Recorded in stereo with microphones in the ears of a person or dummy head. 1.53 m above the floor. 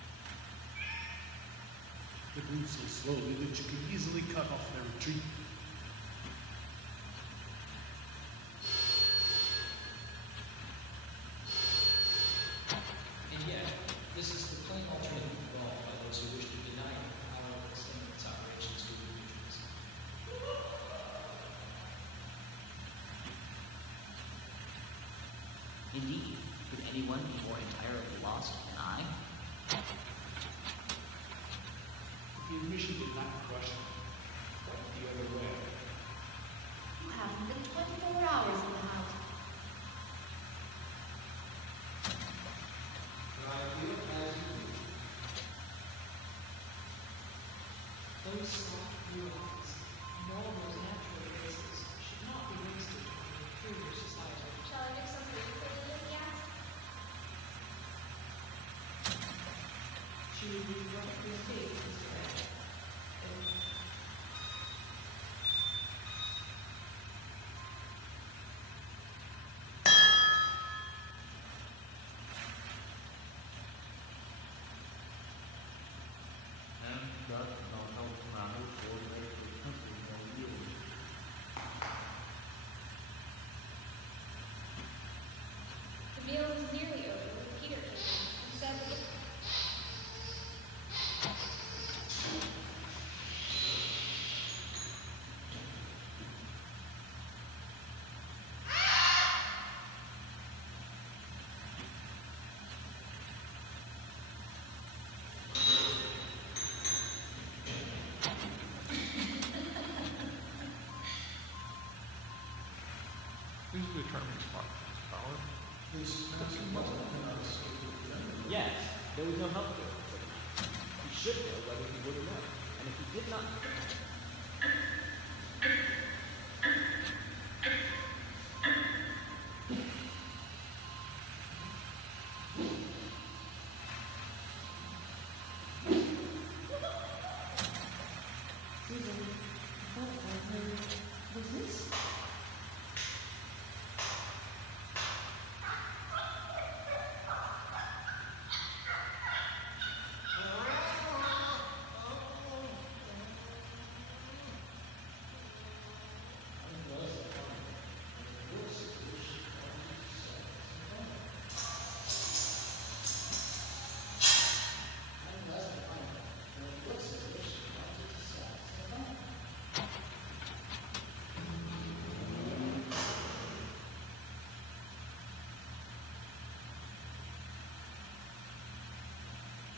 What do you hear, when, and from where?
0.8 s a cat meowing: centre (ahead or behind), 2.5 m
2.4 s a man speaking: 45° right (ahead or behind), 0.8 m
8.6 s a phone ringing: 80° left, 2.5 m
13.3 s a man speaking: 55° left (ahead or behind), 1.7 m
20.3 s laughter: 20° left (ahead or behind), 3.5 m
25.9 s a man speaking: 75° left (ahead or behind), 0.8 m
32.4 s a man speaking: 50° right (ahead or behind), 1.4 m
37.0 s a woman speaking: 60° right (ahead or behind), 1.1 m
43.4 s a man speaking: 75° left (ahead or behind), 1.8 m
48.2 s a woman speaking: 35° left (ahead or behind), 1.7 m
54.6 s a woman speaking: 25° left (ahead or behind), 1.8 m
60.3 s a woman speaking: 50° left (ahead or behind), 2.5 m
63.4 s a squeak: 10° left (ahead or behind), 0.9 m
69.8 s a chime: 40° left (ahead or behind), 1.1 m
76.8 s a man speaking: 75° left (ahead or behind), 0.8 m
81.6 s a crack: 35° left (ahead or behind), 1.6 m
86.2 s a woman speaking: 30° right (ahead or behind), 1.6 m
88.0 s a squeak: 35° left (ahead or behind), 1.3 m
92.1 s sawing: 70° left (ahead or behind), 2 m
93.4 s a bell: 35° right (ahead or behind), 3.5 m
98.6 s a scream: 55° left (ahead or behind), 1.9 m
105.3 s a bell: 55° left (ahead or behind), 3.5 m
108.7 s a giggle: 40° right (ahead or behind), 1.7 m
113.7 s a man speaking: 10° right (ahead or behind), 0.6 m
115.9 s a man speaking: 60° right (ahead or behind), 1.6 m
118.5 s a man speaking: 10° right (ahead or behind), 0.7 m
123.6 s ticking: 5° right (ahead or behind), 3 m
129.7 s a whoosh: 25° right (ahead or behind), 0.6 m
136.7 s laughter: 25° right (ahead or behind), 0.8 m
138.8 s a woman speaking: 20° right (ahead or behind), 0.9 m
141.9 s a clap: 10° left (ahead or behind), 1.9 m
145.6 s a squeak: 45° right (ahead or behind), 1.7 m
150.4 s crying: 75° left (ahead or behind), 0.7 m
156.6 s a man speaking: 55° left (ahead or behind), 2.5 m
161.5 s scissors: 35° left (ahead or behind), 2 m
165.2 s a man speaking: 90° left, 3 m
171.4 s a microwave: 45° left (ahead or behind), 0.7 m
172.9 s a drawer: 5° left (ahead or behind), 2.5 m